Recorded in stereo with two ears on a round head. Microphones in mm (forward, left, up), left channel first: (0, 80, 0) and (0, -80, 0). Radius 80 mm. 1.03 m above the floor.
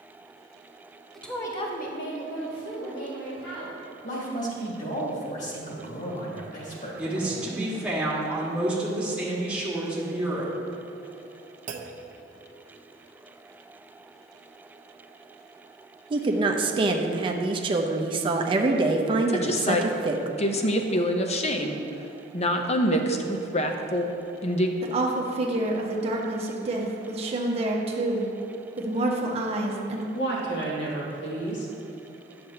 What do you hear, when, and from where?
1.1 s a woman speaking: centre (ahead or behind), 1.3 m; by 3.8 s 45° left (ahead or behind), 3 m
4.0 s a man speaking: 45° left (ahead or behind), 1.8 m
7.0 s a woman speaking: 5° right (ahead or behind), 1.7 m
11.7 s a clunk: 45° right (ahead or behind), 0.6 m
16.1 s a woman speaking: 30° right (ahead or behind), 0.6 m
19.3 s a woman speaking: 35° left (ahead or behind), 0.6 m
24.8 s a woman speaking: 35° right (ahead or behind), 0.8 m
30.1 s a woman speaking: 70° left (ahead or behind), 2 m